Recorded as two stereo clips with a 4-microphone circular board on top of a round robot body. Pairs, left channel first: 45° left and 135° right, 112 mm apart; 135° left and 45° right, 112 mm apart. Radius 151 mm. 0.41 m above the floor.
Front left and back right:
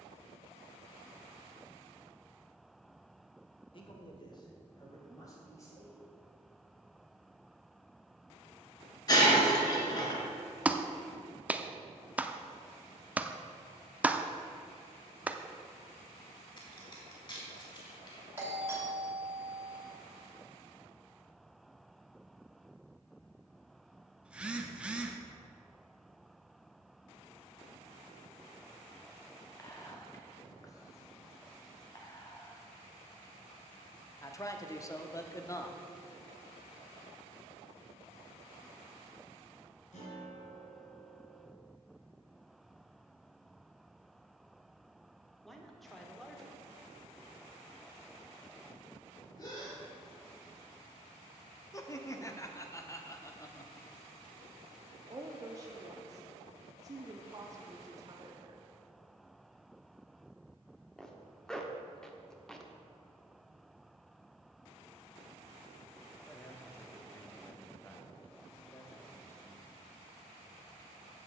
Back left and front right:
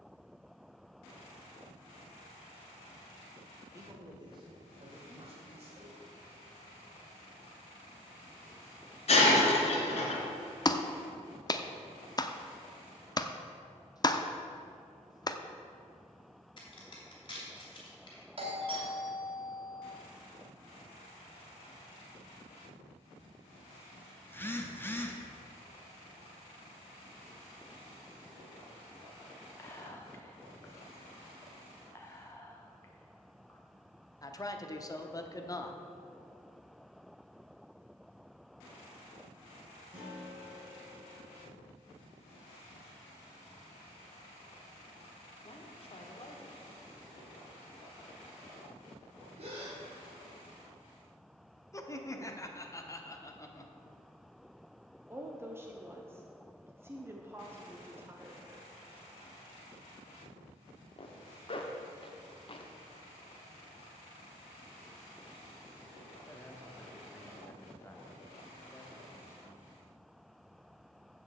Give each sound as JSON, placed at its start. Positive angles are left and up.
{"t": 3.7, "sound": "a man speaking", "azimuth_deg": 15, "distance_m": 1.8}
{"t": 9.1, "sound": "breaking glass", "azimuth_deg": 100, "distance_m": 1.9}
{"t": 10.7, "sound": "a clap", "azimuth_deg": 155, "distance_m": 0.8}
{"t": 16.6, "sound": "a crack", "azimuth_deg": 90, "distance_m": 3.0}
{"t": 18.4, "sound": "a doorbell", "azimuth_deg": -70, "distance_m": 2.5}
{"t": 24.2, "sound": "a phone buzzing", "azimuth_deg": 160, "distance_m": 1.3}
{"t": 29.6, "sound": "whispering", "azimuth_deg": 85, "distance_m": 1.0}
{"t": 34.2, "sound": "a man speaking", "azimuth_deg": 90, "distance_m": 1.1}
{"t": 39.9, "sound": "a guitar", "azimuth_deg": 30, "distance_m": 3.5}
{"t": 45.4, "sound": "a man speaking", "azimuth_deg": 135, "distance_m": 1.6}
{"t": 49.4, "sound": "a gasp", "azimuth_deg": -10, "distance_m": 3.0}
{"t": 51.7, "sound": "laughter", "azimuth_deg": 90, "distance_m": 1.3}
{"t": 55.1, "sound": "a woman speaking", "azimuth_deg": -100, "distance_m": 1.2}
{"t": 61.0, "sound": "a zipper", "azimuth_deg": 125, "distance_m": 1.2}
{"t": 66.3, "sound": "a man speaking", "azimuth_deg": 85, "distance_m": 1.5}